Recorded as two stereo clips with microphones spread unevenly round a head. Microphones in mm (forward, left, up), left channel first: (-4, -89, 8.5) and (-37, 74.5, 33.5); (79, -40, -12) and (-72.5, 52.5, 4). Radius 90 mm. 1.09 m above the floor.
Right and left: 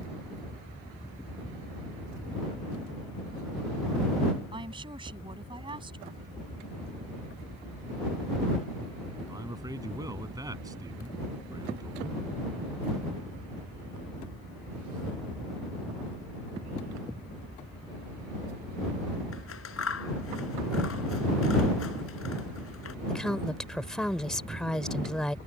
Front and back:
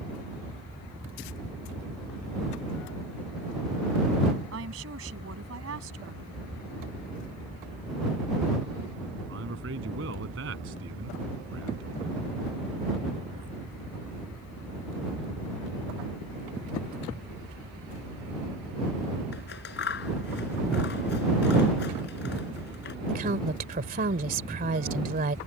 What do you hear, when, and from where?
4.5 s a woman speaking: 160° left
9.3 s a man speaking: 170° left
19.3 s scissors: 65° right
23.1 s a woman speaking: 165° right